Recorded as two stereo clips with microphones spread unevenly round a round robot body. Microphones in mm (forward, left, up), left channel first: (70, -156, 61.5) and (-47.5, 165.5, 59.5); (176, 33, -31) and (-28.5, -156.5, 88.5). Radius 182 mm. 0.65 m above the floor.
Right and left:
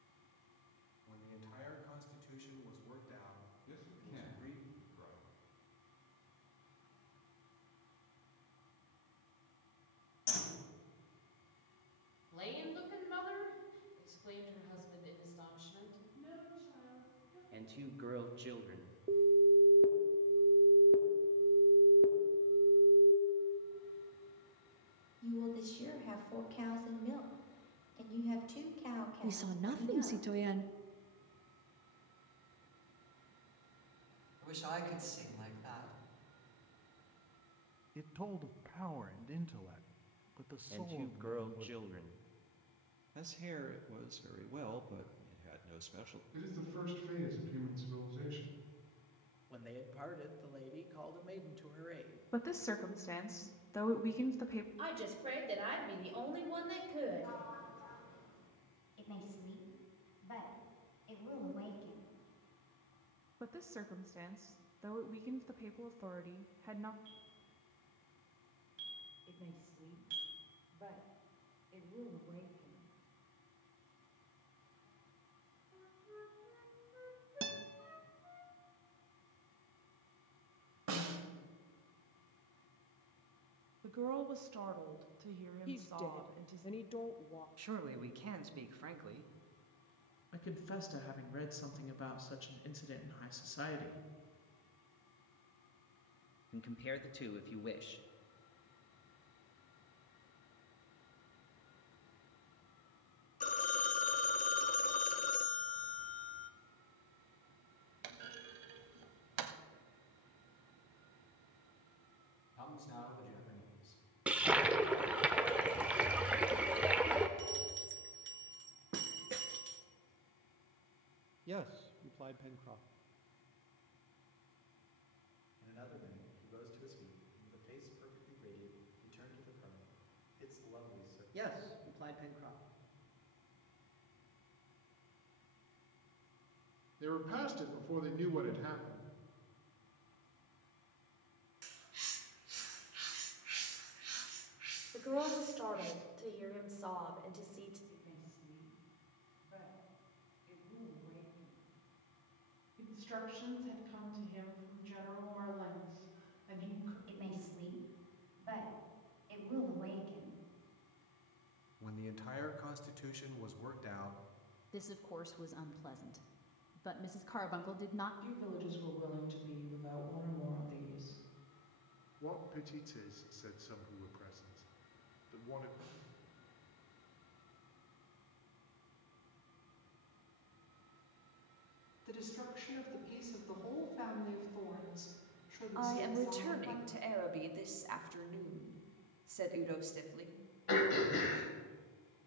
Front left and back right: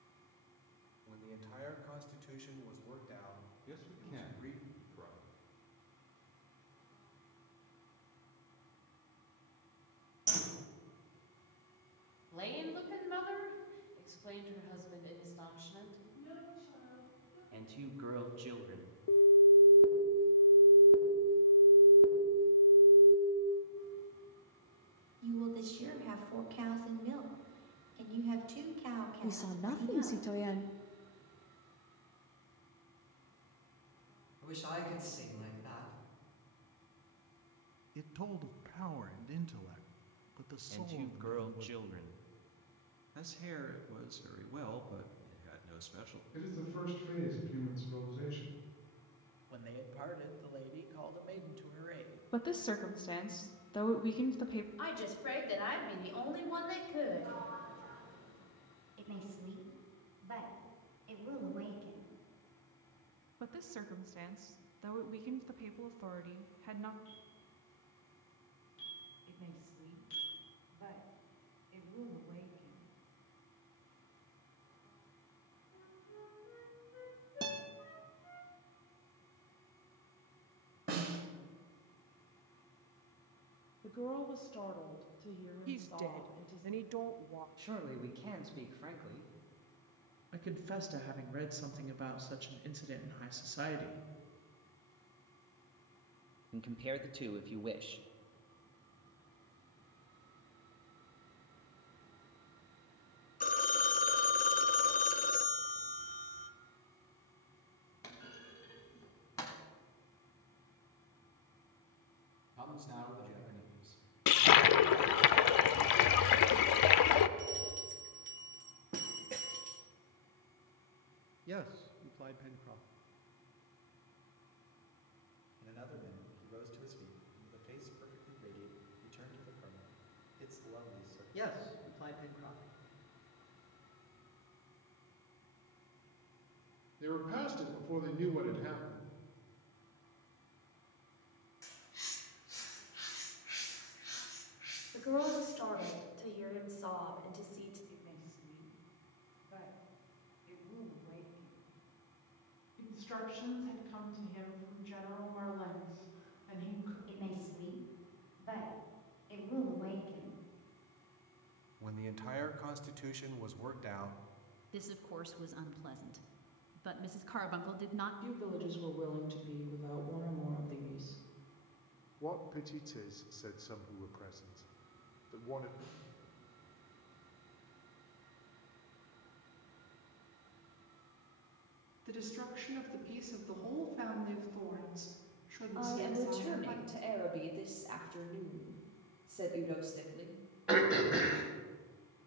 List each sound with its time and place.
1.1 s a man speaking: 60° right, 3 m; by 4.7 s 5° right, 4 m
3.7 s a man speaking: 35° right, 2 m
10.3 s a bird: 70° right, 3.5 m
12.3 s a woman speaking: 35° right, 4 m
16.1 s a woman speaking: 20° left, 6 m
17.5 s a man speaking: 170° left, 1.4 m
19.1 s an alarm: 45° left, 0.7 m
25.2 s a woman speaking: 140° right, 3 m
29.2 s a woman speaking: 70° left, 0.8 m
34.4 s a woman speaking: 110° left, 3.5 m
38.0 s a man speaking: 170° right, 0.5 m
40.7 s a man speaking: 165° right, 0.7 m
43.1 s a man speaking: 165° left, 0.7 m
46.3 s a man speaking: 65° left, 6.5 m
49.5 s a man speaking: 160° right, 1.4 m
52.3 s a woman speaking: 10° left, 1.1 m
54.8 s a woman speaking: 35° left, 3 m
57.2 s a sliding door: 90° right, 4.5 m
59.0 s a woman speaking: 100° right, 3.5 m
63.4 s a woman speaking: 170° right, 0.7 m
67.0 s a bell: 80° left, 5 m
69.3 s a woman speaking: 170° right, 2 m
75.7 s a flute: 25° left, 2.5 m
77.4 s a guitar: 120° left, 1.2 m
80.9 s a snare drum: 155° left, 1.8 m
83.8 s a woman speaking: 90° left, 0.9 m
85.7 s a woman speaking: 140° right, 0.6 m
87.6 s a man speaking: 125° left, 1.1 m
90.3 s a woman speaking: 75° right, 1.3 m
96.5 s a man speaking: 40° right, 1.0 m
103.4 s a phone ringing: 5° right, 0.6 m
108.0 s a clunk: 140° left, 0.7 m
112.6 s a man speaking: 60° right, 4.5 m
114.3 s a toilet flushing: 25° left, 0.6 m
117.4 s a bell: 140° left, 0.9 m
121.5 s a man speaking: 150° left, 0.5 m
125.6 s a man speaking: 65° right, 3.5 m
131.3 s a man speaking: 55° left, 1.8 m
137.0 s a man speaking: 150° left, 1.9 m
141.6 s a bird: 90° left, 1.2 m
144.9 s a woman speaking: 20° left, 2.5 m
147.9 s a woman speaking: 15° right, 5.5 m
152.8 s a woman speaking: 45° left, 6.5 m
157.1 s a woman speaking: 100° left, 6 m
161.8 s a man speaking: 115° right, 1.3 m
164.7 s a woman speaking: 135° right, 1.0 m
168.2 s a woman speaking: 50° right, 6.5 m
172.2 s a man speaking: 20° right, 1.3 m
175.8 s a snare drum: 75° left, 7 m
182.1 s a woman speaking: 85° right, 5 m
185.8 s a woman speaking: 135° left, 1.5 m
190.7 s throat clearing: 45° right, 3.5 m